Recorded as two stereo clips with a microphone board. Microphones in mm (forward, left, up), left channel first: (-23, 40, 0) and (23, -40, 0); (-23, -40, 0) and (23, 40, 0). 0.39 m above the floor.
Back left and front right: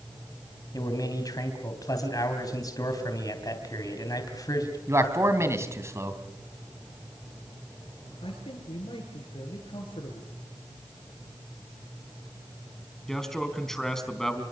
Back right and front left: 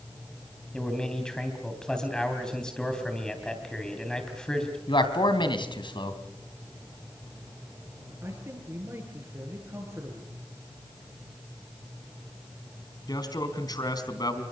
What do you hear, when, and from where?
0.7 s a man speaking: 160° left, 3.5 m
4.9 s a man speaking: 115° right, 3 m
8.2 s a man speaking: 120° left, 7.5 m
13.1 s a man speaking: 155° right, 3.5 m